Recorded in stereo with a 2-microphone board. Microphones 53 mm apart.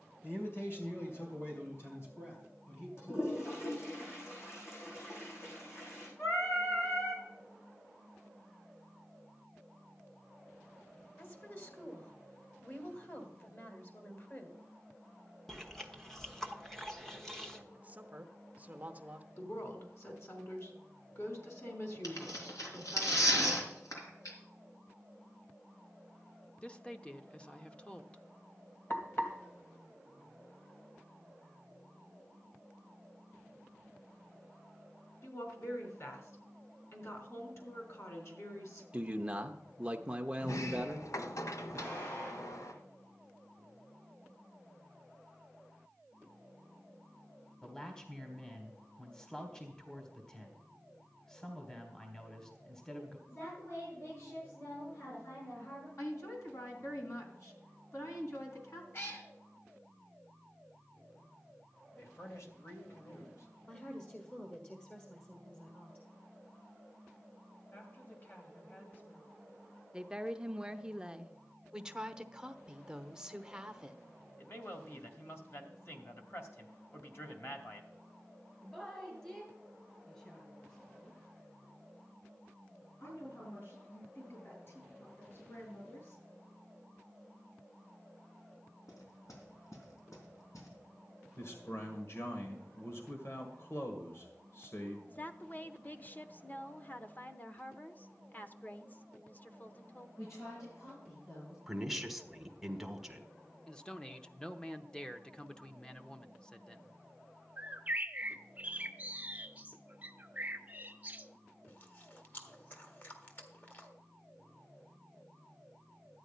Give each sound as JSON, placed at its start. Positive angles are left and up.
{"t": 0.2, "sound": "a man speaking", "side_deg": 45, "distance_m": 2.0}
{"t": 3.0, "sound": "a toilet flushing", "side_deg": 55, "distance_m": 7.0}
{"t": 6.2, "sound": "singing", "side_deg": 70, "distance_m": 3.5}
{"t": 11.2, "sound": "a woman speaking", "side_deg": 45, "distance_m": 2.5}
{"t": 15.5, "sound": "chewing", "side_deg": 10, "distance_m": 1.1}
{"t": 17.7, "sound": "a man speaking", "side_deg": -30, "distance_m": 0.9}
{"t": 19.4, "sound": "a woman speaking", "side_deg": 60, "distance_m": 3.5}
{"t": 22.0, "sound": "tearing paper", "side_deg": 80, "distance_m": 3.5}
{"t": 26.6, "sound": "a woman speaking", "side_deg": 20, "distance_m": 0.9}
{"t": 28.9, "sound": "frying", "side_deg": 45, "distance_m": 2.0}
{"t": 35.2, "sound": "a woman speaking", "side_deg": 60, "distance_m": 3.5}
{"t": 38.9, "sound": "a man speaking", "side_deg": -20, "distance_m": 0.7}
{"t": 40.4, "sound": "a sliding door", "side_deg": 85, "distance_m": 1.1}
{"t": 41.7, "sound": "an explosion", "side_deg": 55, "distance_m": 5.5}
{"t": 47.6, "sound": "a man speaking", "side_deg": 15, "distance_m": 1.7}
{"t": 53.3, "sound": "a woman speaking", "side_deg": 65, "distance_m": 7.0}
{"t": 56.0, "sound": "a woman speaking", "side_deg": 75, "distance_m": 3.5}
{"t": 58.9, "sound": "a cat meowing", "side_deg": 50, "distance_m": 1.9}
{"t": 61.9, "sound": "a man speaking", "side_deg": 60, "distance_m": 3.0}
{"t": 63.7, "sound": "a woman speaking", "side_deg": 35, "distance_m": 1.7}
{"t": 67.7, "sound": "a woman speaking", "side_deg": 35, "distance_m": 2.5}
{"t": 69.9, "sound": "a woman speaking", "side_deg": -15, "distance_m": 0.7}
{"t": 71.7, "sound": "a woman speaking", "side_deg": -15, "distance_m": 0.9}
{"t": 74.4, "sound": "a man speaking", "side_deg": 55, "distance_m": 2.0}
{"t": 78.6, "sound": "a woman speaking", "side_deg": 15, "distance_m": 3.0}
{"t": 83.0, "sound": "a woman speaking", "side_deg": 55, "distance_m": 8.0}
{"t": 88.9, "sound": "knocking", "side_deg": 80, "distance_m": 3.5}
{"t": 91.4, "sound": "a man speaking", "side_deg": 55, "distance_m": 1.7}
{"t": 95.1, "sound": "a woman speaking", "side_deg": 35, "distance_m": 0.9}
{"t": 100.2, "sound": "a woman speaking", "side_deg": 70, "distance_m": 8.5}
{"t": 101.7, "sound": "a woman speaking", "side_deg": -5, "distance_m": 1.4}
{"t": 103.7, "sound": "a man speaking", "side_deg": 15, "distance_m": 0.7}
{"t": 107.6, "sound": "a bird", "side_deg": -30, "distance_m": 0.8}
{"t": 111.7, "sound": "chewing", "side_deg": 40, "distance_m": 1.8}